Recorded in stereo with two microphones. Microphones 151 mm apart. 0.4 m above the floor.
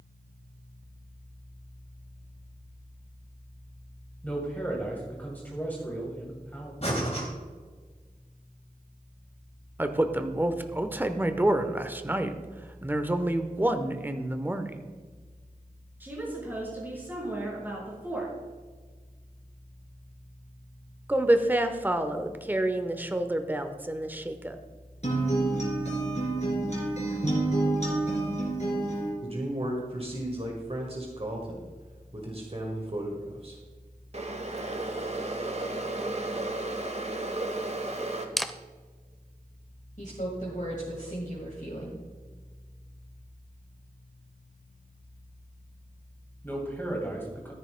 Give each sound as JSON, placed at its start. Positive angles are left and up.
{"t": 4.2, "sound": "a man speaking", "side_deg": 10, "distance_m": 2.5}
{"t": 6.8, "sound": "breathing", "side_deg": 45, "distance_m": 2.5}
{"t": 9.8, "sound": "a man speaking", "side_deg": -15, "distance_m": 0.8}
{"t": 16.0, "sound": "a woman speaking", "side_deg": -15, "distance_m": 5.5}
{"t": 21.1, "sound": "a woman speaking", "side_deg": -15, "distance_m": 0.8}
{"t": 25.0, "sound": "a guitar", "side_deg": 50, "distance_m": 4.0}
{"t": 29.2, "sound": "a man speaking", "side_deg": -40, "distance_m": 1.7}
{"t": 34.1, "sound": "boiling", "side_deg": -50, "distance_m": 1.1}
{"t": 38.4, "sound": "a camera shutter", "side_deg": 0, "distance_m": 0.5}
{"t": 40.0, "sound": "a woman speaking", "side_deg": 55, "distance_m": 2.0}
{"t": 46.4, "sound": "a man speaking", "side_deg": 15, "distance_m": 3.0}